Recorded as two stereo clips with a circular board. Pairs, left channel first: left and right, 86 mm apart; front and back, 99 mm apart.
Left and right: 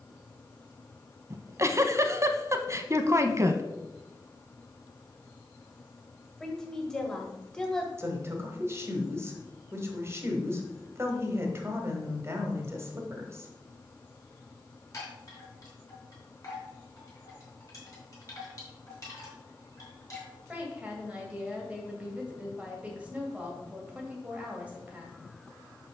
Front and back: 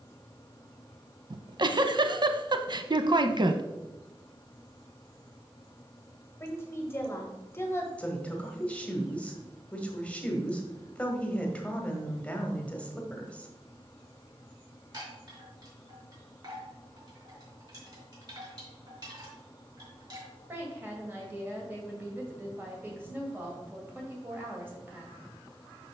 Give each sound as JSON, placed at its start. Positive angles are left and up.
{"t": 1.3, "sound": "a giggle", "azimuth_deg": -140, "distance_m": 0.5}
{"t": 6.4, "sound": "a woman speaking", "azimuth_deg": 15, "distance_m": 1.4}
{"t": 8.0, "sound": "a woman speaking", "azimuth_deg": -65, "distance_m": 1.2}
{"t": 14.9, "sound": "a chime", "azimuth_deg": 140, "distance_m": 3.5}
{"t": 20.5, "sound": "a woman speaking", "azimuth_deg": -145, "distance_m": 1.6}